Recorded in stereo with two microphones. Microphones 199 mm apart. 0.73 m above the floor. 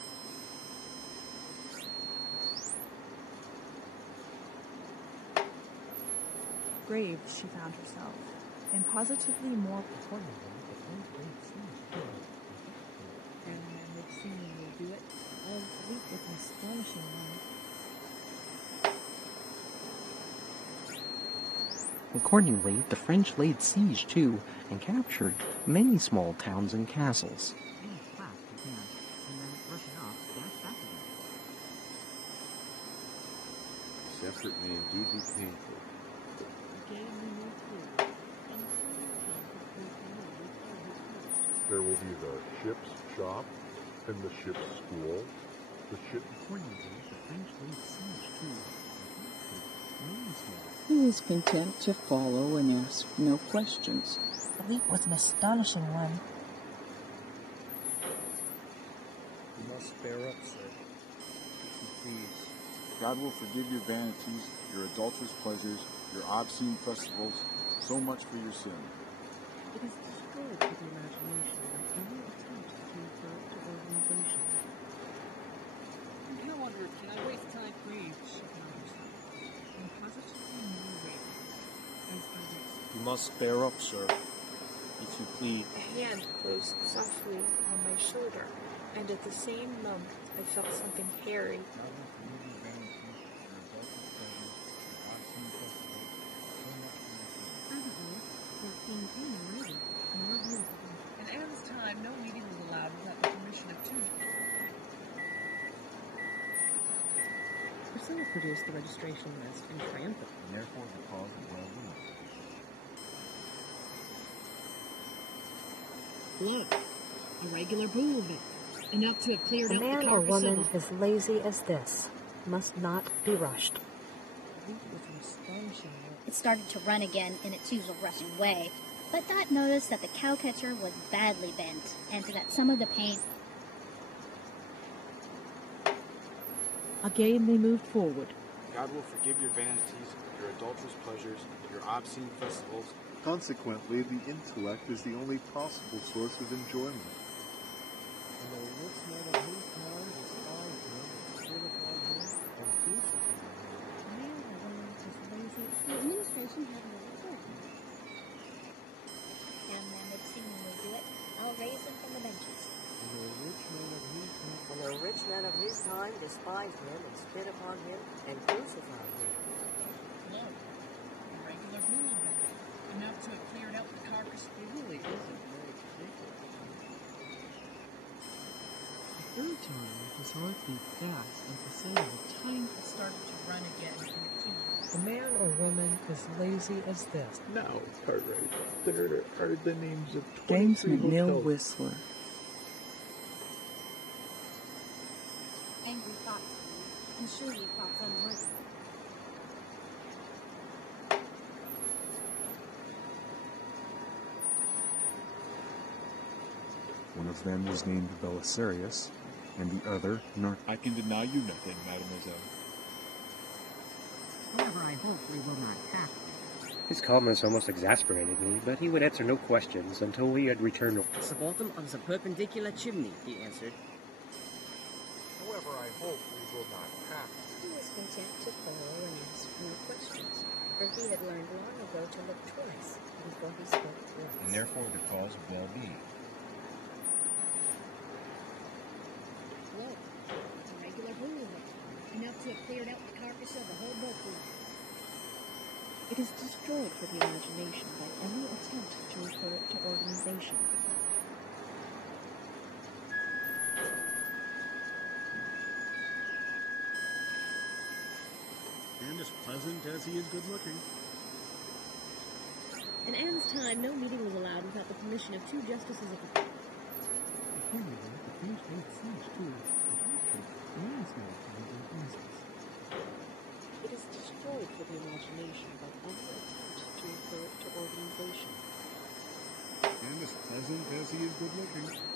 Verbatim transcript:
Grave she found herself, and positively more and they've seen me do it all week with an astonishing one. Accordingly, the French laid siege to and captured many small towns and castles. This effort may indeed be painful. There will be the ship's shop and the ship's school. The ship. He was content to follow and ask no questions. The week was an astonishing one. You must bear up, sir. Please. God will forgive your vanities, your adulterous pleasures, your obscene festivals, so much for your sin. It is destroyed to the imagination by any attempt to refer to organization. No wonder can I waste time? Grave she found herself, and positively narrated as others. You must bear up, sir, if you plead. A hand closed softly on my shoulder, and at the same moment I felt something hairy. In Anne's time, no meeting was allowed without the permission of two. Priscilla produced the registration list in triumphant, and therefore the cause of well-being. Look, a regular pool of it, enough to have cleared up the man or woman as lazy as this must not be rushed. It started to run again in its usual rushing way. But Dot noticed that the cowcatcher was badly bent, and that some of the paint... Again they moved forward. God will forgive your vanities, your adulterous pleasures, your obscene festivals. Consequently, the intellect is the only possible source of enjoyment. The administration had no return. Young men had seen when we do it. I'll raise them from the benches. And the rich men of his time despised him and spit upon him and crucified him. No, a regular fool. Enough to have cleared out the carcass. He really isn't very particular. The third time, his heart beat fast, and to say the time it started to run again in the two. A man or woman as lazy as this. Now, Cartwright, there are the names of James McNeill Whistler. Angry thoughts, and surely thoughts unworthy. One of them was named Belisarius, and the other Nar- I can deny you nothing, mademoiselle. However, I hope we will not have to. His calmness almost exasperated me, but he would answer no questions until we had returned. It's the bottom of the perpendicular chimney, he answered. However, I hope we will not have to. He was content to follow and ask no questions, for he had learned long ago to look twice before he spoke once. And therefore the cause of well-being. Look, a regular boulevard, enough to have cleared out the carcass of the whole boat. It is destroyed for the imagination by any attempt to refer it to organization. And as pleasant as he is good-looking. In Anne's time, no meeting was allowed without the permission of two justices of the court. Accordingly, the French laid siege to and small towns and castles. It is destroyed for the imagination by any attempt to refer it to organization. And as pleasant as he is good-looking.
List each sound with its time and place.
6.9 s a woman speaking: 15° right (ahead or behind)
9.9 s a man speaking: 20° left (ahead or behind)
13.4 s a woman speaking: 40° left (ahead or behind)
15.8 s a woman speaking: 50° right (ahead or behind)
22.1 s a man speaking: 5° left (ahead or behind)
27.8 s a man speaking: 5° right (ahead or behind)
34.0 s a man speaking: 65° left (ahead or behind)
36.7 s a woman speaking: 35° left (ahead or behind)
41.7 s a man speaking: 10° left (ahead or behind)
46.3 s a man speaking: centre (ahead or behind)
50.9 s a woman speaking: 20° right (ahead or behind)
54.6 s a woman speaking: 25° right (ahead or behind)
59.6 s a man speaking: 15° left (ahead or behind)
63.0 s a man speaking: 20° left (ahead or behind)
69.7 s a woman speaking: 10° right (ahead or behind)
76.3 s a man speaking: 50° right (ahead or behind)
77.8 s a woman speaking: 60° right (ahead or behind)
82.9 s a man speaking: 25° left (ahead or behind)
85.7 s a woman speaking: 65° right (ahead or behind)
91.8 s a man speaking: 80° right
97.7 s a woman speaking: 75° left (ahead or behind)
101.2 s a woman speaking: 50° right (ahead or behind)
104.2 s a microwave: 65° right (ahead or behind)
107.9 s a woman speaking: 60° left (ahead or behind)
110.4 s a man speaking: 15° left (ahead or behind)
116.4 s a woman speaking: 40° right (ahead or behind)
119.7 s a woman speaking: 10° right (ahead or behind)
124.6 s a woman speaking: 55° right (ahead or behind)
126.3 s a woman speaking: 40° left (ahead or behind)
137.0 s a woman speaking: 5° left (ahead or behind)
138.7 s a man speaking: centre (ahead or behind)
143.2 s a man speaking: 15° left (ahead or behind)
148.4 s a man speaking: 20° left (ahead or behind)
154.1 s a woman speaking: 45° left (ahead or behind)
155.9 s a woman speaking: 20° left (ahead or behind)
159.7 s a woman speaking: 40° left (ahead or behind)
163.0 s a man speaking: 55° right (ahead or behind)
164.7 s a man speaking: 15° left (ahead or behind)
170.3 s a woman speaking: 65° right (ahead or behind)
174.6 s a woman speaking: 5° right (ahead or behind)
179.2 s a woman speaking: 30° right (ahead or behind)
182.8 s a woman speaking: 70° right (ahead or behind)
184.9 s a woman speaking: 60° right (ahead or behind)
187.5 s a man speaking: 60° left (ahead or behind)
190.5 s a woman speaking: 10° right (ahead or behind)
195.8 s a woman speaking: 25° left (ahead or behind)
202.8 s a flute: 85° left
207.2 s a man speaking: 15° left (ahead or behind)
210.7 s a man speaking: 40° right (ahead or behind)
214.5 s a man speaking: 80° right
216.9 s a man speaking: 55° left (ahead or behind)
221.1 s a man speaking: centre (ahead or behind)
225.4 s a man speaking: 15° left (ahead or behind)
227.6 s a woman speaking: 60° right (ahead or behind)
234.4 s a man speaking: 55° right (ahead or behind)
239.7 s a woman speaking: 45° right (ahead or behind)
246.1 s a woman speaking: 40° right (ahead or behind)
253.1 s a flute: 70° right (ahead or behind)
259.0 s a man speaking: centre (ahead or behind)
263.1 s a woman speaking: 70° right (ahead or behind)
267.6 s a man speaking: 75° left (ahead or behind)
273.8 s a woman speaking: 30° left (ahead or behind)
280.0 s a man speaking: 75° right (ahead or behind)